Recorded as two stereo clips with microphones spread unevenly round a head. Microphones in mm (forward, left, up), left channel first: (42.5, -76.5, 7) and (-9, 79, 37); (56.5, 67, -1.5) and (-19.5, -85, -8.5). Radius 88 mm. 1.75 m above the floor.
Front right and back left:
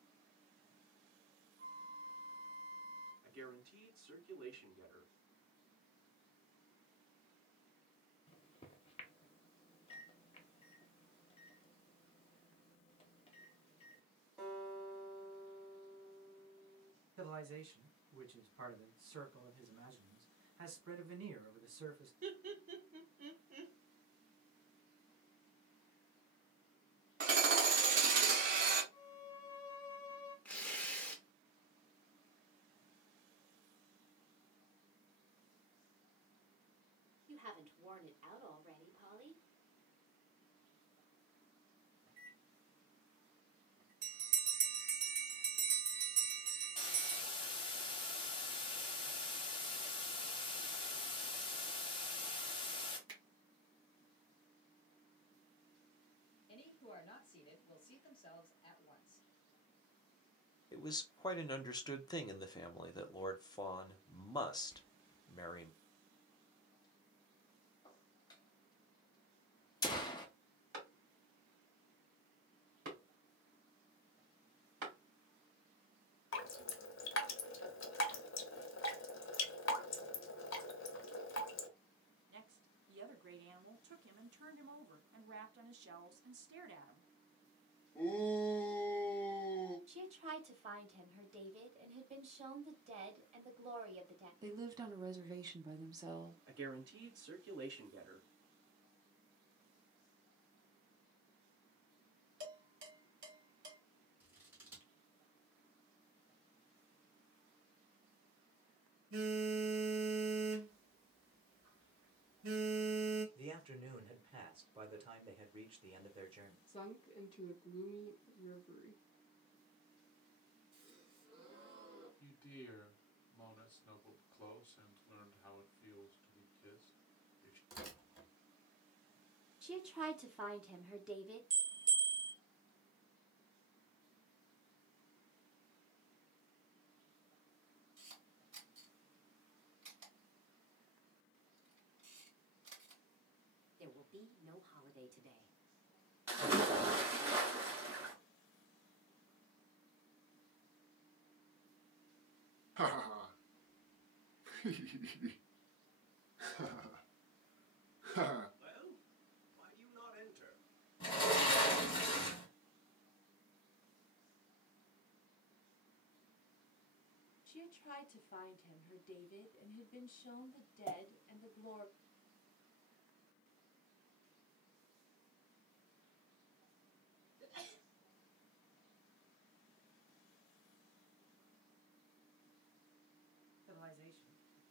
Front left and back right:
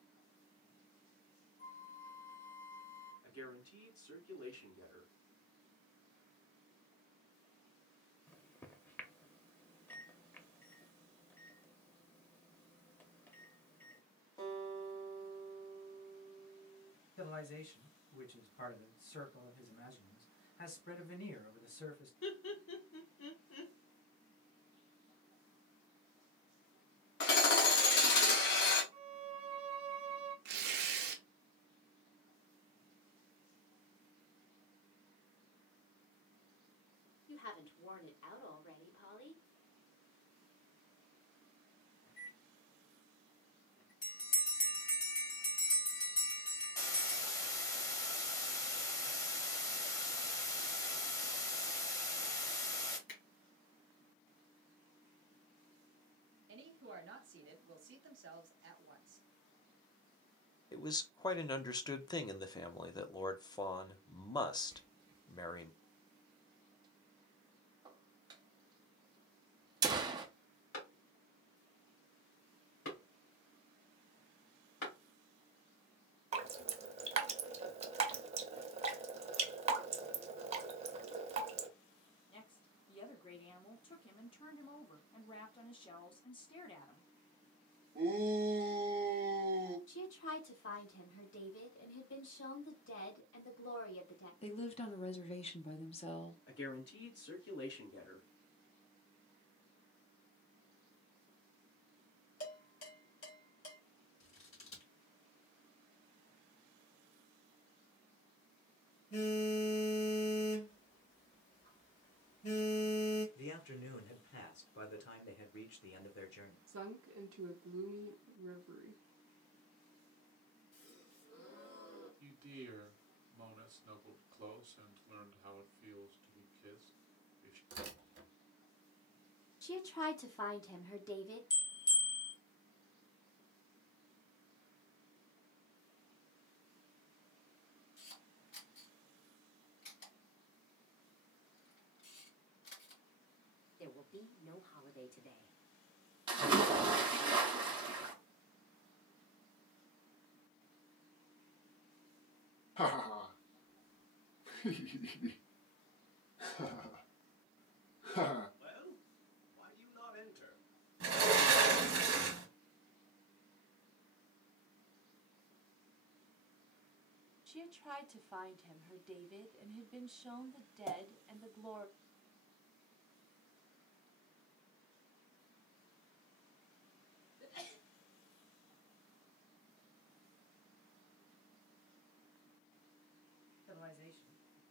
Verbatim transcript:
A guaranteed circulation getter. Civilization, which is part of the circle of his imaginings, has spread a veneer over the surface. You haven't worn it out already, Polly. Any who are not seated will seat themselves at once. It was quite an understood thing in the family that Lord Fawn must marry. Animal took him and turned him over and rapped on his shelves and stared at him. Ooh. She had tried to find him, her David, and had been shown the dead and the glory of the dead. They lived on a reservation by themselves. A guaranteed circulation getter. The afternoon had passed by the time they had reached the end of their journey. Sunk into a gloomy reverie. You dear, Mona snuggled close and learned how it feels to be kissed. She had tried to find him, her David. There will be no holiday today. Ha ha ha. Well, why do you not enter? She had tried to find him, her David, and had been shown the dead and the glory. Civilization,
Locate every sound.
1.6 s a flute: 105° left, 0.9 m
3.2 s a woman speaking: 75° left, 1.9 m
8.3 s a microwave: 10° right, 0.6 m
14.4 s a guitar: 30° left, 1.4 m
17.2 s a man speaking: 105° left, 1.6 m
22.2 s laughter: 70° left, 0.9 m
27.2 s hammering: 80° left, 0.9 m
28.9 s a violin: 140° right, 0.7 m
30.4 s tearing paper: 155° right, 0.5 m
37.3 s a woman speaking: 70° left, 1.1 m
42.0 s a microwave: 90° left, 1.5 m
44.0 s a bell: 95° left, 1.9 m
46.8 s a hiss: 5° right, 0.6 m
53.1 s a finger snap: 50° left, 1.7 m
56.5 s a woman speaking: 135° right, 1.0 m
60.7 s a man speaking: straight ahead, 0.5 m
64.7 s a door slam: 130° right, 0.5 m
70.7 s a clap: 80° left, 2.5 m
76.3 s dripping: 65° right, 0.6 m
82.3 s a woman speaking: 125° left, 0.8 m
88.0 s a shout: 155° right, 0.9 m
89.9 s a woman speaking: 60° left, 1.7 m
94.4 s a woman speaking: 75° left, 0.6 m
96.5 s a woman speaking: 95° left, 1.3 m
102.4 s dishes clattering: 105° left, 1.7 m
104.2 s scissors: 45° left, 1.3 m
109.1 s a phone buzzing: 115° left, 1.1 m
113.3 s a man speaking: 55° left, 1.2 m
116.7 s a woman speaking: 135° right, 0.6 m
120.7 s a gasp: 60° left, 2 m
122.2 s a man speaking: 155° right, 1.2 m
127.7 s tearing paper: 165° right, 1.4 m
129.6 s a woman speaking: 60° left, 0.7 m
131.5 s a bell: 105° left, 0.8 m
138.0 s a camera shutter: 75° left, 2.5 m
143.8 s a woman speaking: 95° left, 1.2 m
146.3 s a splash: straight behind, 0.9 m
152.8 s laughter: 125° left, 0.6 m
158.6 s a man speaking: 70° left, 1.8 m
161.0 s a sliding door: 140° right, 1.0 m
167.5 s a woman speaking: 30° right, 0.6 m
170.9 s a pop: 155° left, 1.6 m
177.4 s a sneeze: 105° left, 1.7 m
183.7 s a man speaking: 100° left, 1.7 m